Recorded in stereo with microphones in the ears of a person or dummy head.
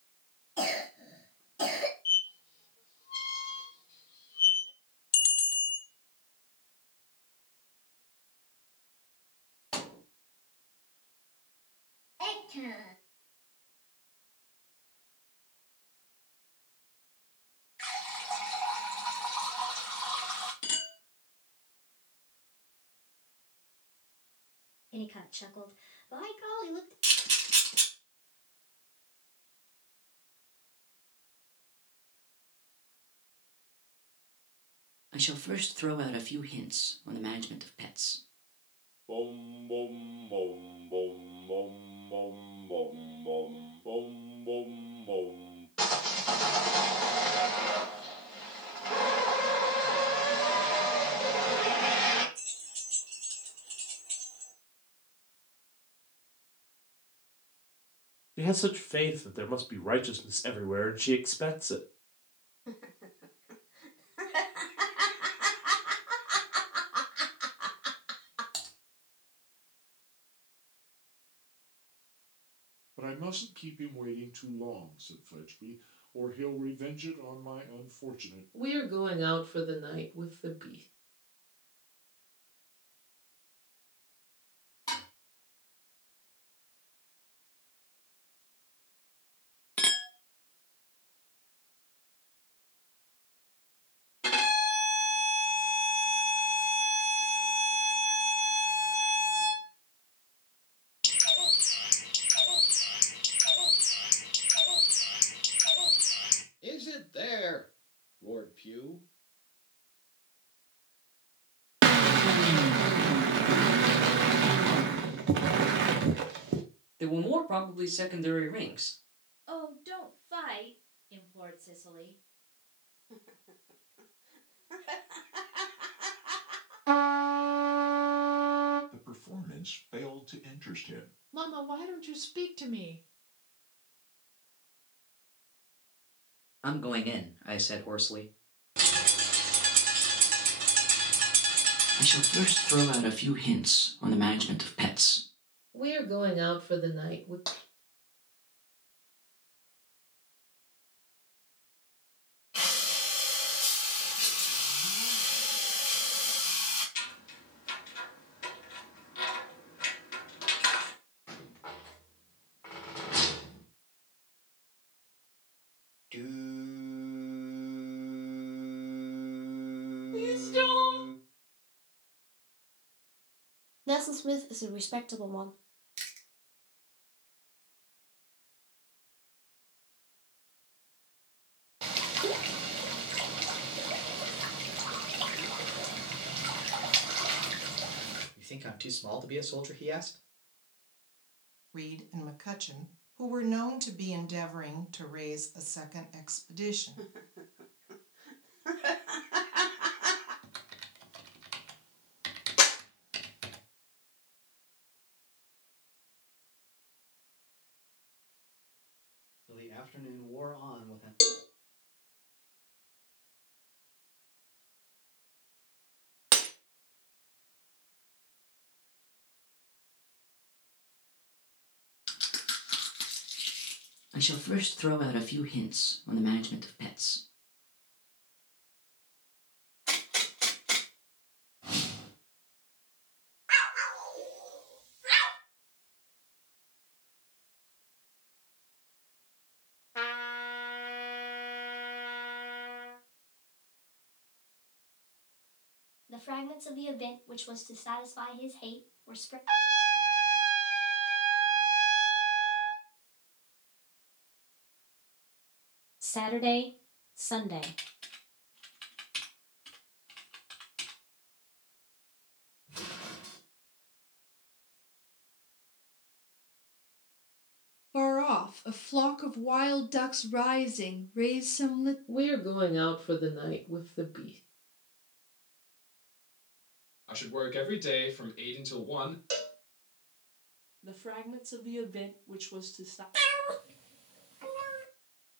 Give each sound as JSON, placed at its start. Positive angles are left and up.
{"t": 0.6, "sound": "a cough", "side_deg": 10, "distance_m": 1.7}
{"t": 2.0, "sound": "a squeak", "side_deg": 45, "distance_m": 1.0}
{"t": 5.1, "sound": "a bell", "side_deg": 50, "distance_m": 0.6}
{"t": 9.7, "sound": "a thud", "side_deg": 0, "distance_m": 1.3}
{"t": 12.2, "sound": "a child speaking", "side_deg": 0, "distance_m": 1.9}
{"t": 17.8, "sound": "a running tap", "side_deg": 10, "distance_m": 1.5}
{"t": 20.6, "sound": "a clink", "side_deg": 55, "distance_m": 1.1}
{"t": 24.9, "sound": "a woman speaking", "side_deg": 40, "distance_m": 1.1}
{"t": 27.0, "sound": "a camera shutter", "side_deg": -25, "distance_m": 1.9}
{"t": 35.1, "sound": "a man speaking", "side_deg": -50, "distance_m": 0.7}
{"t": 39.1, "sound": "singing", "side_deg": -15, "distance_m": 0.5}
{"t": 45.8, "sound": "sawing", "side_deg": 10, "distance_m": 1.3}
{"t": 52.4, "sound": "keys jangling", "side_deg": -30, "distance_m": 0.9}
{"t": 58.4, "sound": "a man speaking", "side_deg": 15, "distance_m": 0.7}
{"t": 62.7, "sound": "laughter", "side_deg": 5, "distance_m": 1.9}
{"t": 68.5, "sound": "typing on a keyboard", "side_deg": 5, "distance_m": 0.7}
{"t": 73.0, "sound": "a man speaking", "side_deg": -45, "distance_m": 0.6}
{"t": 78.5, "sound": "a woman speaking", "side_deg": -30, "distance_m": 1.6}
{"t": 84.9, "sound": "dishes clattering", "side_deg": 20, "distance_m": 1.2}
{"t": 89.8, "sound": "a clink", "side_deg": 15, "distance_m": 0.5}
{"t": 94.2, "sound": "a violin", "side_deg": 5, "distance_m": 1.7}
{"t": 101.0, "sound": "a bird", "side_deg": 55, "distance_m": 0.5}
{"t": 106.6, "sound": "a man speaking", "side_deg": 20, "distance_m": 0.6}
{"t": 111.8, "sound": "a drill", "side_deg": -50, "distance_m": 0.6}
{"t": 117.0, "sound": "a man speaking", "side_deg": -25, "distance_m": 1.4}
{"t": 119.5, "sound": "a woman speaking", "side_deg": -40, "distance_m": 0.8}
{"t": 123.1, "sound": "laughter", "side_deg": -20, "distance_m": 0.8}
{"t": 126.9, "sound": "a trumpet", "side_deg": -50, "distance_m": 0.8}
{"t": 128.9, "sound": "a man speaking", "side_deg": 0, "distance_m": 1.9}
{"t": 131.3, "sound": "a woman speaking", "side_deg": -15, "distance_m": 0.6}
{"t": 136.6, "sound": "a man speaking", "side_deg": 5, "distance_m": 0.7}
{"t": 138.8, "sound": "a bird", "side_deg": -35, "distance_m": 0.7}
{"t": 142.0, "sound": "a man speaking", "side_deg": 10, "distance_m": 1.2}
{"t": 145.7, "sound": "a woman speaking", "side_deg": -35, "distance_m": 1.6}
{"t": 147.5, "sound": "tapping", "side_deg": 25, "distance_m": 0.9}
{"t": 152.5, "sound": "breathing", "side_deg": 25, "distance_m": 1.4}
{"t": 156.9, "sound": "scissors", "side_deg": 45, "distance_m": 1.2}
{"t": 161.3, "sound": "a rattle", "side_deg": 20, "distance_m": 1.1}
{"t": 166.1, "sound": "singing", "side_deg": -35, "distance_m": 1.5}
{"t": 170.1, "sound": "crying", "side_deg": 20, "distance_m": 1.1}
{"t": 173.9, "sound": "a woman speaking", "side_deg": -25, "distance_m": 0.7}
{"t": 176.0, "sound": "chewing", "side_deg": -25, "distance_m": 0.5}
{"t": 181.8, "sound": "a bird", "side_deg": -30, "distance_m": 0.8}
{"t": 188.4, "sound": "a man speaking", "side_deg": -50, "distance_m": 0.8}
{"t": 191.7, "sound": "a woman speaking", "side_deg": -75, "distance_m": 0.9}
{"t": 197.0, "sound": "laughter", "side_deg": -30, "distance_m": 1.0}
{"t": 200.4, "sound": "typing on a keyboard", "side_deg": -80, "distance_m": 0.6}
{"t": 202.6, "sound": "a clap", "side_deg": 70, "distance_m": 1.3}
{"t": 209.5, "sound": "a man speaking", "side_deg": 40, "distance_m": 1.0}
{"t": 211.2, "sound": "a cowbell", "side_deg": 50, "distance_m": 0.6}
{"t": 216.3, "sound": "breaking glass", "side_deg": -65, "distance_m": 0.8}
{"t": 222.1, "sound": "a crack", "side_deg": 25, "distance_m": 0.9}
{"t": 224.1, "sound": "a man speaking", "side_deg": 70, "distance_m": 0.7}
{"t": 229.9, "sound": "a gunshot", "side_deg": 5, "distance_m": 1.6}
{"t": 231.6, "sound": "a whoosh", "side_deg": -15, "distance_m": 1.7}
{"t": 233.5, "sound": "an explosion", "side_deg": -55, "distance_m": 0.5}
{"t": 239.9, "sound": "a trumpet", "side_deg": 15, "distance_m": 0.6}
{"t": 246.1, "sound": "a woman speaking", "side_deg": 25, "distance_m": 1.4}
{"t": 249.5, "sound": "a trumpet", "side_deg": -35, "distance_m": 0.6}
{"t": 256.0, "sound": "a woman speaking", "side_deg": 20, "distance_m": 0.5}
{"t": 257.6, "sound": "typing on a keyboard", "side_deg": 10, "distance_m": 0.9}
{"t": 262.7, "sound": "an explosion", "side_deg": 0, "distance_m": 1.8}
{"t": 267.9, "sound": "a woman speaking", "side_deg": 40, "distance_m": 0.6}
{"t": 272.1, "sound": "a woman speaking", "side_deg": 20, "distance_m": 0.6}
{"t": 277.1, "sound": "a man speaking", "side_deg": 40, "distance_m": 1.3}
{"t": 279.3, "sound": "a cowbell", "side_deg": -50, "distance_m": 1.1}
{"t": 280.8, "sound": "a woman speaking", "side_deg": -25, "distance_m": 0.6}
{"t": 283.1, "sound": "a cat meowing", "side_deg": -25, "distance_m": 0.5}